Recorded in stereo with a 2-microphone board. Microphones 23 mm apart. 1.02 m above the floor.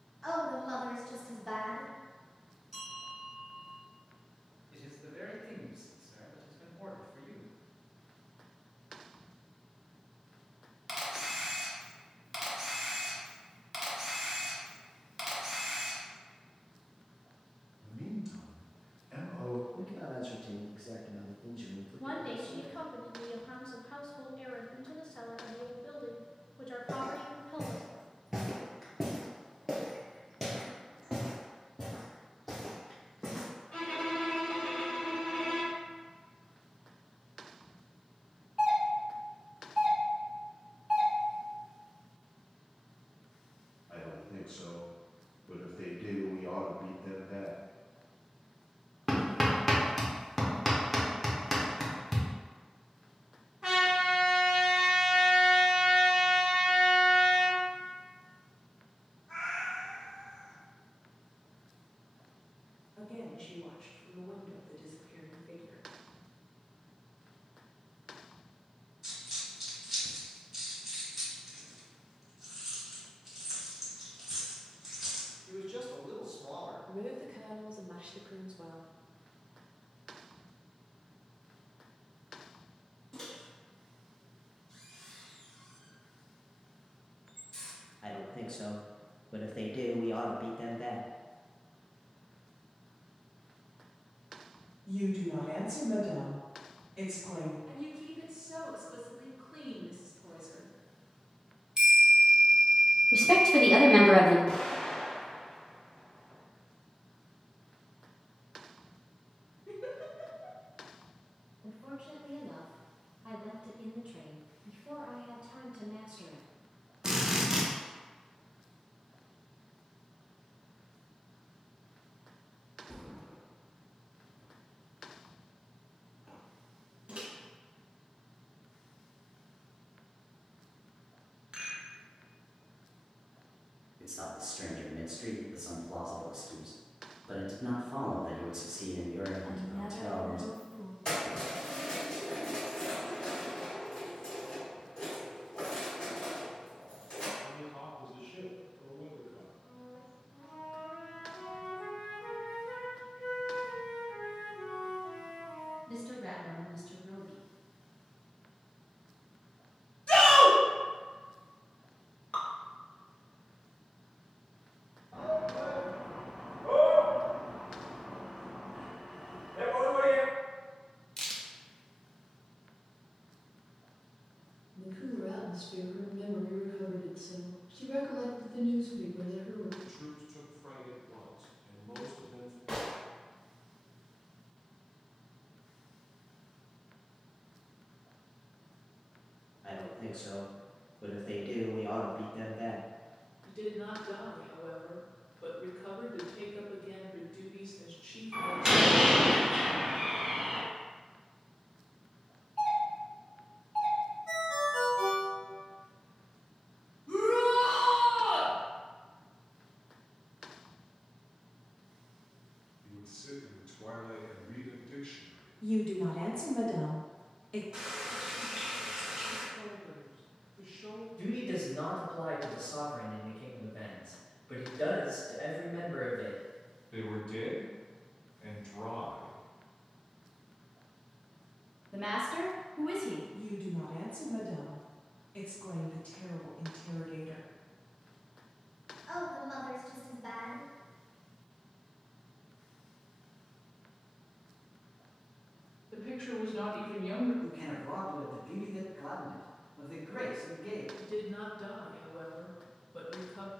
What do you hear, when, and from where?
0.2 s a woman speaking: 5° left (ahead or behind), 1.1 m
2.7 s a bell: 5° left (ahead or behind), 1.6 m
4.7 s a man speaking: 20° right (ahead or behind), 1.6 m
10.9 s a camera shutter: 5° right (ahead or behind), 0.8 m
17.8 s a man speaking: 10° right (ahead or behind), 1.4 m
19.7 s a man speaking: 20° left (ahead or behind), 1.9 m
22.0 s a woman speaking: 35° left (ahead or behind), 0.5 m
26.9 s footsteps: 10° right (ahead or behind), 1.5 m; by 33.5 s 15° left (ahead or behind), 2.5 m
33.7 s a violin: 70° left (ahead or behind), 1.2 m
38.6 s a doorbell: 30° right (ahead or behind), 0.9 m
43.9 s a man speaking: 70° left (ahead or behind), 0.9 m
49.1 s hammering: 10° left (ahead or behind), 0.7 m
53.6 s a trumpet: 20° right (ahead or behind), 1.7 m
59.3 s a cat meowing: 20° left (ahead or behind), 1.3 m
63.0 s a woman speaking: 35° left (ahead or behind), 1.3 m
69.0 s a dropped coin: 10° right (ahead or behind), 1.4 m
75.5 s a man speaking: 30° right (ahead or behind), 0.8 m
76.9 s a woman speaking: 65° right (ahead or behind), 0.5 m
83.1 s a microwave: 25° left (ahead or behind), 0.8 m
88.0 s a man speaking: 30° left (ahead or behind), 0.6 m
94.8 s a woman speaking: 10° right (ahead or behind), 1.9 m
97.7 s a woman speaking: 30° right (ahead or behind), 1.0 m
101.8 s a bell: 35° right (ahead or behind), 0.6 m
103.1 s a woman speaking: 40° left (ahead or behind), 0.9 m
104.5 s an explosion: 40° left (ahead or behind), 0.7 m
109.7 s a giggle: 55° left (ahead or behind), 0.8 m
111.6 s a woman speaking: 60° right (ahead or behind), 0.6 m
117.0 s a drill: 20° right (ahead or behind), 0.5 m
122.9 s a thud: 5° right (ahead or behind), 0.8 m
127.1 s a microwave: 70° right (ahead or behind), 0.6 m
131.5 s a rattle: 50° right (ahead or behind), 0.6 m
134.0 s a man speaking: 15° right (ahead or behind), 0.9 m
139.4 s a woman speaking: 40° left (ahead or behind), 1.7 m
141.1 s keys jangling: 40° left (ahead or behind), 1.6 m
147.4 s a man speaking: 50° left (ahead or behind), 1.7 m
149.6 s a flute: 65° left (ahead or behind), 1.1 m
155.9 s a woman speaking: 10° left (ahead or behind), 1.3 m
160.1 s a shout: 45° left (ahead or behind), 1.7 m
162.3 s dripping: 75° left (ahead or behind), 0.7 m
165.1 s a shout: 5° left (ahead or behind), 1.7 m
171.2 s a crack: 25° left (ahead or behind), 0.6 m
174.8 s a woman speaking: 25° left (ahead or behind), 1.3 m
179.8 s a man speaking: 15° right (ahead or behind), 1.0 m
182.7 s a gunshot: 15° left (ahead or behind), 0.6 m
189.6 s a man speaking: 40° left (ahead or behind), 1.1 m
193.4 s a woman speaking: 50° left (ahead or behind), 1.2 m
198.3 s a door slam: 25° right (ahead or behind), 1.6 m
202.6 s a doorbell: 20° left (ahead or behind), 1.1 m
204.3 s a ringtone: 30° left (ahead or behind), 1.8 m
207.1 s a shout: 70° left (ahead or behind), 0.9 m
212.8 s a man speaking: 45° left (ahead or behind), 1.0 m
215.6 s a woman speaking: 30° left (ahead or behind), 0.8 m
217.7 s a running tap: 35° right (ahead or behind), 1.0 m
219.6 s a woman speaking: 20° right (ahead or behind), 1.9 m
221.2 s a man speaking: 70° left (ahead or behind), 1.2 m
226.9 s a man speaking: 55° left (ahead or behind), 1.5 m
231.9 s a woman speaking: 10° right (ahead or behind), 0.6 m
233.3 s a woman speaking: 75° left (ahead or behind), 0.9 m
239.1 s a woman speaking: 10° right (ahead or behind), 1.0 m
245.9 s a woman speaking: 45° left (ahead or behind), 1.3 m
247.4 s a man speaking: 35° left (ahead or behind), 1.9 m
251.0 s a woman speaking: 35° left (ahead or behind), 0.7 m